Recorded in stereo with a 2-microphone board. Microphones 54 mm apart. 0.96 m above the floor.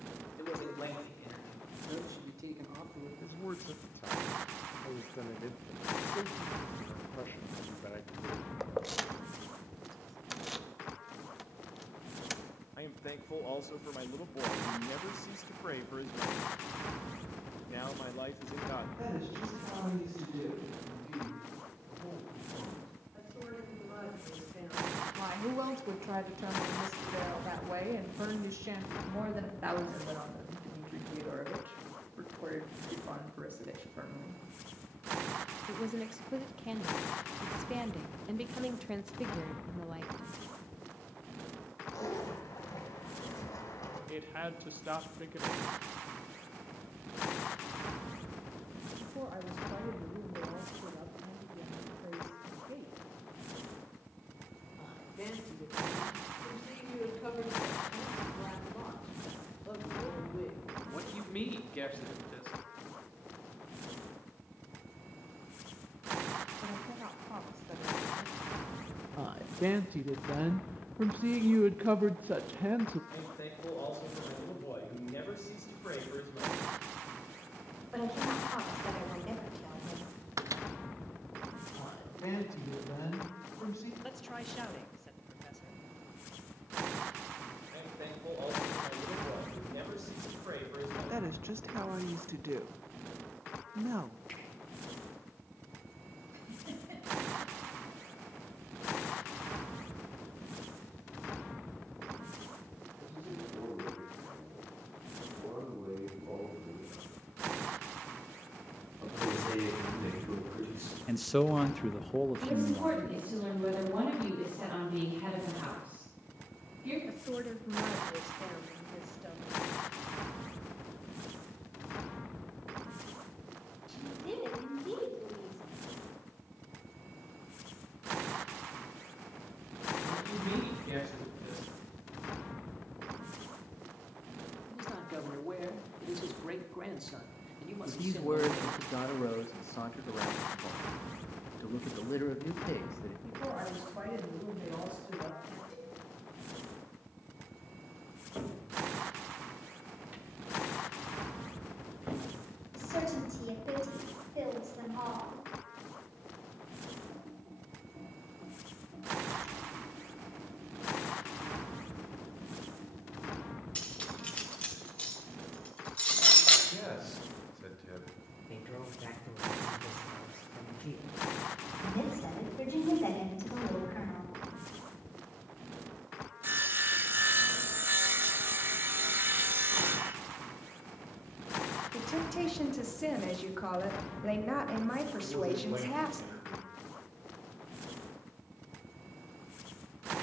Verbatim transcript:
It was a lengthy interview. That should be taken off the record. There's words at the top. I will send it in for the impression, but I I am thankful also for my little boy who never ceased to pray for his wife. Now my life is in God. That is just how I used to do. A sword in the mud was found. Why, who else would try to turn Mister Darrell that way and burn his shanty? More than a thousand went on to Dmitri Fyodorovich, reported Trifon Borissovich firmly. It was an exquisite candle, expanding and becoming transfigured in the light. It had to stop thickening. Before I was quite in the room, they all stood up and began to praise Kincaid. I fancied it then, from seeing you had covered such fancy black locks with that ugly old wig. What do you mean? Gasped the hypnotist. But I cannot promise that I will exercise it. I fancied it then, from seeing you had covered such handsome... I am thankful also for my little boy, who never ceased to pray for his mother. But I cannot promise that I will ever tell him. I fancied it then, from seeing... Let's try shouting, said the professor. I am thankful also for my little boy, who never ceased to pray for his mother. That is just how I used to do. No. This is a four-legged animal, with one leg longer than the other. A prosaic intellectual criticism. And so on through the whole of human life. What's important is to learn whether one of you is set on being head of the house. Here, a sort of mud was found in his stomach. She did, indeed, Louisa. What do you mean? Gasped the hypnotist. It is not Governor Ware. It is his great-grandson. And you must. With these words, Uncle John arose and sauntered around to the bar to look at the litter of new pigs that it... Before I was quite in the room, they all stood up and... The certainty of beauty fills them all. Yes, said Tib. They drove back the lazy vistas from the field. And instead, Virginia beckoned to the little colonel. The temptation to sin, as you call it, lay not in my persuasions half.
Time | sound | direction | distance
0.4 | a man speaking | 55° left (ahead or behind) | 4 m
1.9 | a man speaking | 75° right (ahead or behind) | 2 m
3.2 | a man speaking | 45° left (ahead or behind) | 0.8 m
8.6 | keys jangling | 5° right (ahead or behind) | 0.9 m
12.8 | a man speaking | 60° left (ahead or behind) | 0.8 m
19.0 | a woman speaking | 70° right (ahead or behind) | 8.5 m
20.8 | a man speaking | 5° left (ahead or behind) | 4 m
23.1 | a woman speaking | 20° right (ahead or behind) | 9.5 m
25.2 | a woman speaking | 60° right (ahead or behind) | 1.7 m
29.1 | a woman speaking | 35° right (ahead or behind) | 2.0 m
35.7 | a woman speaking | 10° right (ahead or behind) | 0.6 m
41.9 | a zipper | 80° left | 2.5 m
44.1 | a woman speaking | 35° right (ahead or behind) | 1.0 m
49.0 | a woman speaking | 65° right (ahead or behind) | 1.6 m
54.8 | a woman speaking | 20° left (ahead or behind) | 3.5 m
60.9 | a man speaking | 25° left (ahead or behind) | 2.5 m
66.6 | a woman speaking | 55° right (ahead or behind) | 1.8 m
69.2 | a woman speaking | 30° right (ahead or behind) | 0.6 m
73.1 | a man speaking | 55° left (ahead or behind) | 3.5 m
77.9 | a woman speaking | 5° right (ahead or behind) | 4.5 m
80.4 | a microwave | 65° right (ahead or behind) | 0.6 m
81.8 | a woman speaking | 70° left (ahead or behind) | 5.5 m
84.0 | a man speaking | 5° left (ahead or behind) | 1.4 m
87.7 | a man speaking | 75° right (ahead or behind) | 4 m
91.1 | a woman speaking | 50° right (ahead or behind) | 0.6 m
94.3 | a finger snap | 5° left (ahead or behind) | 8.5 m
96.3 | a giggle | 50° right (ahead or behind) | 3.5 m
103.0 | a man speaking | 50° right (ahead or behind) | 6 m
109.0 | a man speaking | 50° right (ahead or behind) | 8.5 m
111.1 | a man speaking | centre (ahead or behind) | 0.7 m
112.4 | a woman speaking | 30° right (ahead or behind) | 7 m
117.1 | a woman speaking | 5° right (ahead or behind) | 1.9 m
123.9 | a woman speaking | 15° right (ahead or behind) | 4 m
130.0 | a man speaking | 90° right | 8 m
134.7 | a man speaking | 10° right (ahead or behind) | 2 m
137.8 | a man speaking | 55° left (ahead or behind) | 1.3 m
143.2 | a woman speaking | 25° right (ahead or behind) | 6.5 m
145.7 | a cowbell | 5° right (ahead or behind) | 7 m
148.3 | a cupboard door | 30° right (ahead or behind) | 2.5 m
152.7 | a woman speaking | 80° right | 5 m
157.1 | typing on a keyboard | 80° right | 4.5 m
163.8 | cutlery clinking | 20° left (ahead or behind) | 3 m
166.7 | a man speaking | centre (ahead or behind) | 4 m
168.5 | a man speaking | 25° left (ahead or behind) | 3 m
171.7 | a woman speaking | 50° left (ahead or behind) | 7.5 m
176.4 | sawing | 40° right (ahead or behind) | 0.5 m
181.9 | a woman speaking | centre (ahead or behind) | 2.5 m
185.2 | a man speaking | 75° right (ahead or behind) | 4 m